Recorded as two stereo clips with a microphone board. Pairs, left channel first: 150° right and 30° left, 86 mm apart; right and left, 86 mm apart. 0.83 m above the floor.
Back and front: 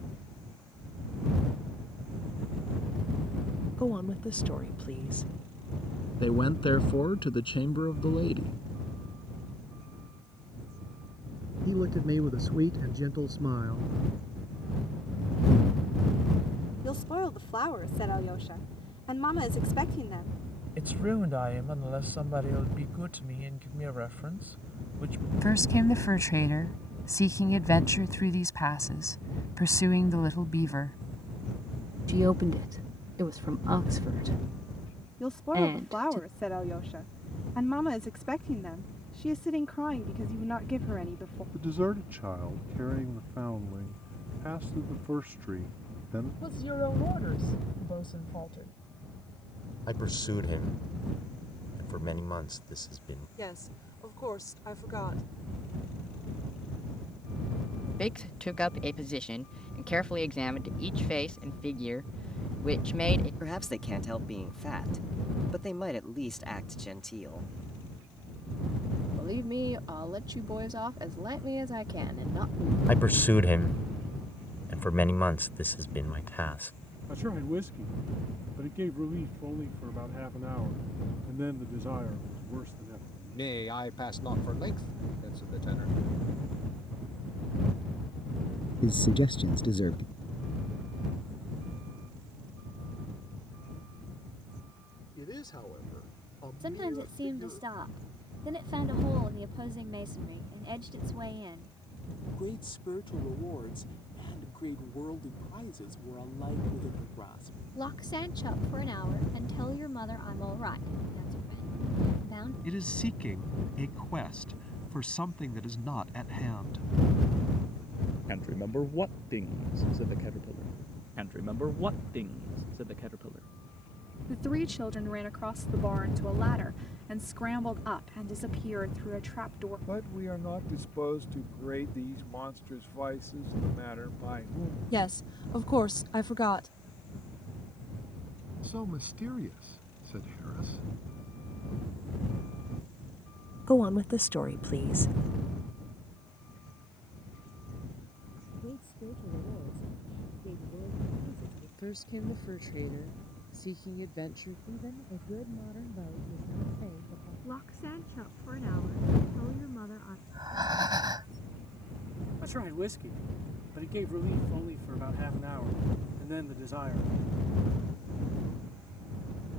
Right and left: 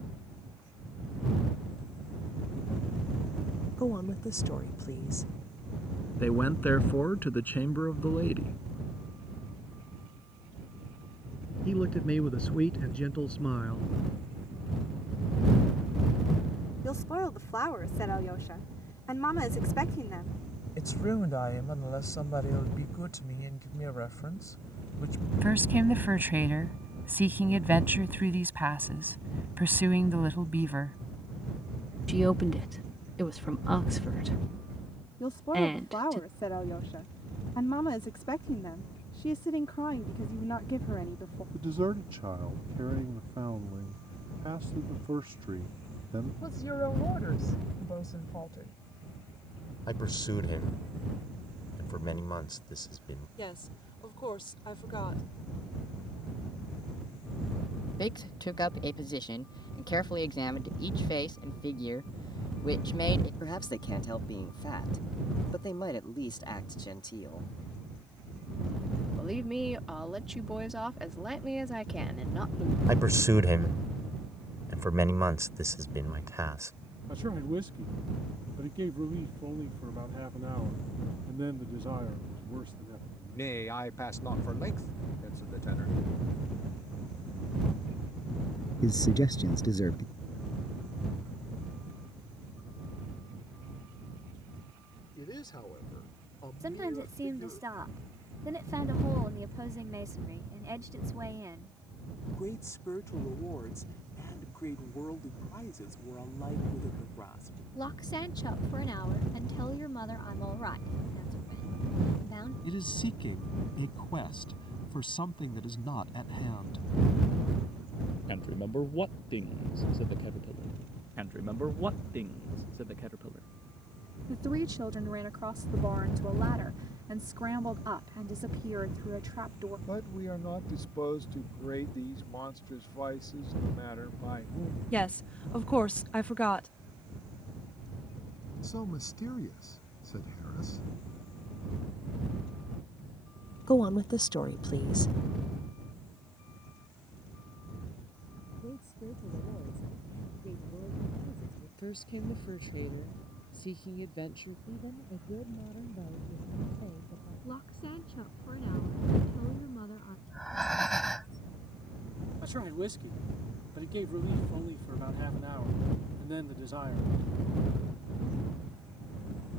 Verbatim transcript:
Go on with the story, please. They went, therefore, to the chamber of the lady. He looked at me with a sweet and gentle smile. You'll spoil the flowers, said Alyosha, and Mama is expecting them. It's ruined I am unless somebody will be good to me and give me a reference, which... First came the fur trader, seeking adventure through these passes, pursuing the little beaver. She opened it. It was from Oxford. You'll spoil and the flowers, said Alyosha, and Mama is expecting them. She is sitting crying because you would not give her any before. The deserted child, carrying the foundling, passed through the first street, then... What's your own orders? The bosun faltered. I pursued him, and for many months this has been... Yes, of course, I forgot. Biggs took up a position and carefully examined each face and figure, which made it... Perhaps they can't help being fat, but they might at least act genteel. Believe me, I'll let you boys off as lightly as I can and not move. I pursued him, and for many months this has been my task. I tried whiskey, but it gave relief only for about half an hour, and then the desire was worse than ever. Nay, I pass not for length, answered the tenor. His suggestions deserved it. It is, however, a Sometimes it seemed to stop. Then it found a hole in the opposing masonry and edged its way in. Great spiritual rewards and great worldly prizes were alike within her grasp. Lock Sancho for an hour and tell your mother I'm all right, answered Ben. Bound. It is seeking a quest for something that is not at hand. Can't remember what things, said the caterpillar. Can't remember what things, said the caterpillar. The three children ran across the barn to a ladder and scrambled up and disappeared through a trapdoor. But we are not disposed to grade these monstrous vices, no matter by whom. Yes, of course, I forgot. So mysterious, said Harris. Go on with the story, please. Great spiritual rewards. Great worldly prizes. First came the fur trader, seeking adventure. Even a good modern boat was not safe upon. Lock Sancho for an hour and tell your mother on. I tried whiskey, but it gave relief only for about half an hour, and then the desire.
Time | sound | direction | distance
3.8 | a woman speaking | 90° right | ?
6.2 | a man speaking | 160° right | ?
11.7 | a man speaking | 15° right | ?
16.8 | a woman speaking | 145° right | ?
20.8 | a woman speaking | 40° right | ?
25.4 | a woman speaking | 155° left | ?
32.1 | a woman speaking | straight ahead | ?
35.2 | a woman speaking | 70° right | ?
41.5 | a man speaking | 95° left | ?
46.4 | a woman speaking | 135° right | ?
49.9 | a man speaking | 120° right | ?
53.4 | a woman speaking | 105° right | ?
58.0 | a man speaking | 75° right | ?
63.4 | a man speaking | 65° right | ?
69.2 | a woman speaking | 5° left | ?
72.9 | a man speaking | 145° left | ?
77.1 | a man speaking | 85° left | ?
83.2 | a man speaking | 140° right | ?
88.8 | a man speaking | 135° right | ?
95.2 | a man speaking | 120° right | ?
96.6 | a woman speaking | 45° left | ?
102.4 | a woman speaking | 145° right | ?
107.8 | a woman speaking | 120° right | ?
112.6 | a man speaking | 75° right | ?
118.3 | a man speaking | 100° right | ?
121.2 | a man speaking | 60° left | ?
124.3 | a woman speaking | 120° left | ?
129.9 | a man speaking | 100° right | ?
134.9 | a woman speaking | 160° right | ?
138.6 | a man speaking | 45° right | ?
143.7 | a woman speaking | 90° right | ?
148.6 | a woman speaking | 150° right | ?
151.8 | a woman speaking | 110° right | ?
154.7 | a woman speaking | 100° right | ?
157.4 | a woman speaking | 90° right | ?
160.3 | breathing | 5° right | ?
162.4 | a man speaking | 75° left | ?